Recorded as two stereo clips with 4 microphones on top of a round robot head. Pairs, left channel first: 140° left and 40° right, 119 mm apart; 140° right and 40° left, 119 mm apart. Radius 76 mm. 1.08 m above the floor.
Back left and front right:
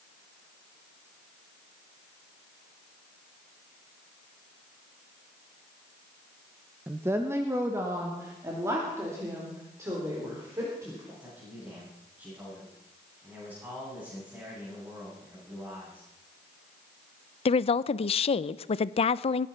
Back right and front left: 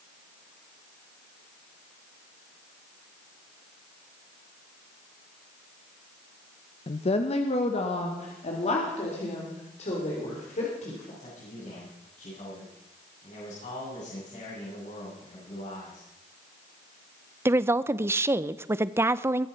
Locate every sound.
6.9 s a woman speaking: 110° right, 0.9 m
11.2 s a man speaking: 115° right, 8.5 m
17.4 s a woman speaking: 105° left, 0.5 m